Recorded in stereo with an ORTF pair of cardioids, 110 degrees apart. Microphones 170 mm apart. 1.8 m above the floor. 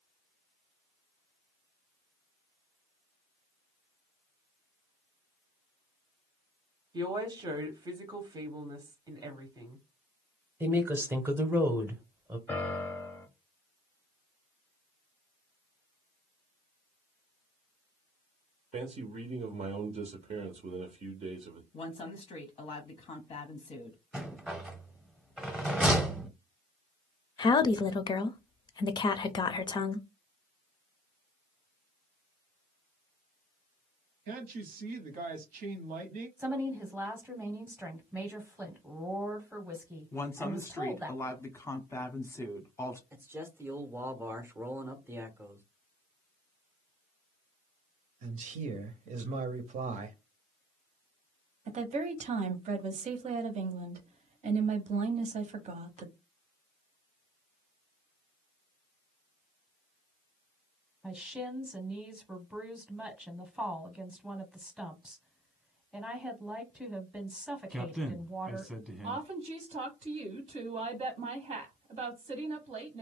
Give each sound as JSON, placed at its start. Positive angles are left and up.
{"t": 6.9, "sound": "a woman speaking", "azimuth_deg": -20, "distance_m": 0.9}
{"t": 10.6, "sound": "a woman speaking", "azimuth_deg": -10, "distance_m": 0.9}
{"t": 12.5, "sound": "a piano", "azimuth_deg": 10, "distance_m": 0.7}
{"t": 18.7, "sound": "a man speaking", "azimuth_deg": -40, "distance_m": 0.7}
{"t": 21.7, "sound": "a woman speaking", "azimuth_deg": 35, "distance_m": 0.7}
{"t": 24.1, "sound": "a rattle", "azimuth_deg": -5, "distance_m": 1.0}
{"t": 27.4, "sound": "a woman speaking", "azimuth_deg": 25, "distance_m": 0.6}
{"t": 34.3, "sound": "a woman speaking", "azimuth_deg": -60, "distance_m": 1.0}
{"t": 36.4, "sound": "a woman speaking", "azimuth_deg": -5, "distance_m": 1.0}
{"t": 40.1, "sound": "a woman speaking", "azimuth_deg": 15, "distance_m": 0.8}
{"t": 43.1, "sound": "a man speaking", "azimuth_deg": -15, "distance_m": 0.8}
{"t": 48.2, "sound": "a man speaking", "azimuth_deg": -45, "distance_m": 0.8}
{"t": 51.7, "sound": "a woman speaking", "azimuth_deg": -40, "distance_m": 0.9}
{"t": 61.0, "sound": "a woman speaking", "azimuth_deg": -5, "distance_m": 1.1}
{"t": 67.7, "sound": "a man speaking", "azimuth_deg": 0, "distance_m": 1.1}
{"t": 69.0, "sound": "a woman speaking", "azimuth_deg": -40, "distance_m": 0.9}